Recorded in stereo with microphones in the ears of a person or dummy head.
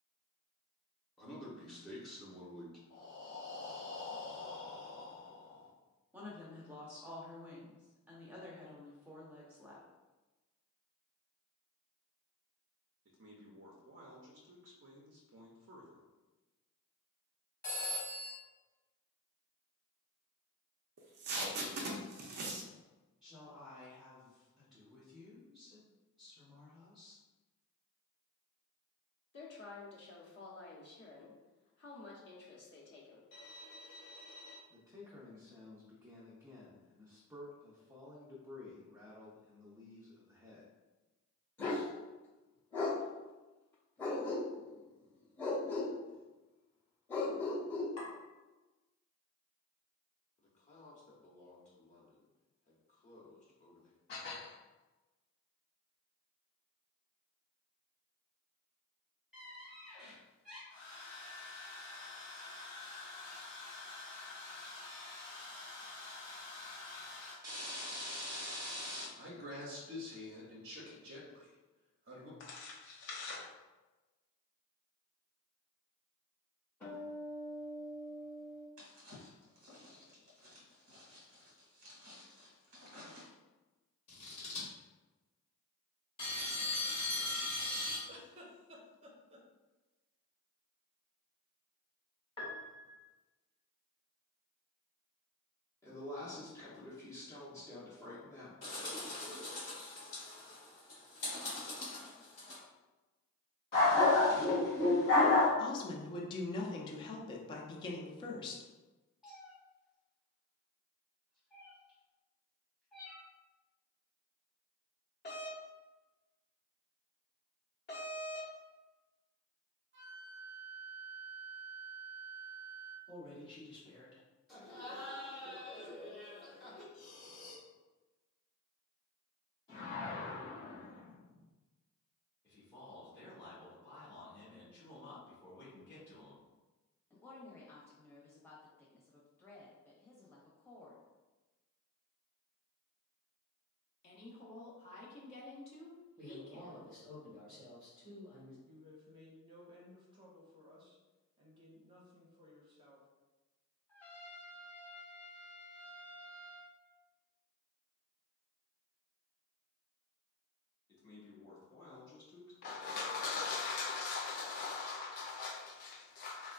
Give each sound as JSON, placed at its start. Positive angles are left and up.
{"t": 1.2, "sound": "a man speaking", "side_deg": 0, "distance_m": 1.0}
{"t": 2.9, "sound": "breathing", "side_deg": 25, "distance_m": 0.6}
{"t": 6.1, "sound": "a woman speaking", "side_deg": -10, "distance_m": 0.6}
{"t": 13.1, "sound": "a man speaking", "side_deg": -70, "distance_m": 0.5}
{"t": 17.6, "sound": "a phone ringing", "side_deg": 25, "distance_m": 1.1}
{"t": 21.0, "sound": "tape being pulled", "side_deg": -50, "distance_m": 0.5}
{"t": 23.2, "sound": "a woman speaking", "side_deg": 0, "distance_m": 1.9}
{"t": 29.3, "sound": "a woman speaking", "side_deg": 55, "distance_m": 0.9}
{"t": 33.3, "sound": "a violin", "side_deg": 55, "distance_m": 1.0}
{"t": 34.7, "sound": "a man speaking", "side_deg": -15, "distance_m": 0.6}
{"t": 41.6, "sound": "a dog barking", "side_deg": 10, "distance_m": 1.9}
{"t": 48.0, "sound": "a clink", "side_deg": 55, "distance_m": 1.6}
{"t": 50.4, "sound": "a man speaking", "side_deg": 40, "distance_m": 0.9}
{"t": 54.1, "sound": "dishes clattering", "side_deg": 60, "distance_m": 1.3}
{"t": 59.3, "sound": "a squeak", "side_deg": -5, "distance_m": 1.4}
{"t": 60.7, "sound": "a hair dryer", "side_deg": 20, "distance_m": 1.7}
{"t": 67.4, "sound": "a hiss", "side_deg": -15, "distance_m": 0.9}
{"t": 69.2, "sound": "a man speaking", "side_deg": -60, "distance_m": 0.7}
{"t": 72.4, "sound": "tearing paper", "side_deg": 75, "distance_m": 0.8}
{"t": 76.8, "sound": "a guitar", "side_deg": 10, "distance_m": 1.8}
{"t": 78.8, "sound": "a drawer", "side_deg": -45, "distance_m": 1.0}
{"t": 84.1, "sound": "scissors", "side_deg": 40, "distance_m": 1.7}
{"t": 86.2, "sound": "a bell", "side_deg": 25, "distance_m": 0.9}
{"t": 88.1, "sound": "a giggle", "side_deg": -35, "distance_m": 0.6}
{"t": 92.4, "sound": "a piano", "side_deg": 30, "distance_m": 0.8}
{"t": 95.8, "sound": "a woman speaking", "side_deg": 15, "distance_m": 0.9}
{"t": 98.6, "sound": "a bird", "side_deg": 35, "distance_m": 1.8}
{"t": 103.7, "sound": "a dog barking", "side_deg": 45, "distance_m": 1.6}
{"t": 105.6, "sound": "a woman speaking", "side_deg": 25, "distance_m": 0.6}
{"t": 109.2, "sound": "a cat meowing", "side_deg": 0, "distance_m": 0.7}
{"t": 115.2, "sound": "a doorbell", "side_deg": 50, "distance_m": 1.0}
{"t": 119.9, "sound": "a flute", "side_deg": -55, "distance_m": 0.6}
{"t": 123.1, "sound": "a man speaking", "side_deg": 30, "distance_m": 1.3}
{"t": 124.5, "sound": "laughter", "side_deg": 0, "distance_m": 1.5}
{"t": 126.9, "sound": "breathing", "side_deg": 35, "distance_m": 0.5}
{"t": 129.7, "sound": "a whoosh", "side_deg": 25, "distance_m": 2.0}
{"t": 132.4, "sound": "a man speaking", "side_deg": 15, "distance_m": 1.4}
{"t": 137.1, "sound": "a woman speaking", "side_deg": 15, "distance_m": 0.9}
{"t": 144.0, "sound": "a woman speaking", "side_deg": 40, "distance_m": 1.2}
{"t": 146.2, "sound": "a man speaking", "side_deg": 0, "distance_m": 1.5}
{"t": 148.7, "sound": "a woman speaking", "side_deg": -25, "distance_m": 0.9}
{"t": 153.9, "sound": "a trumpet", "side_deg": 10, "distance_m": 0.7}
{"t": 160.9, "sound": "a man speaking", "side_deg": 20, "distance_m": 1.5}
{"t": 162.6, "sound": "crushing", "side_deg": 50, "distance_m": 0.6}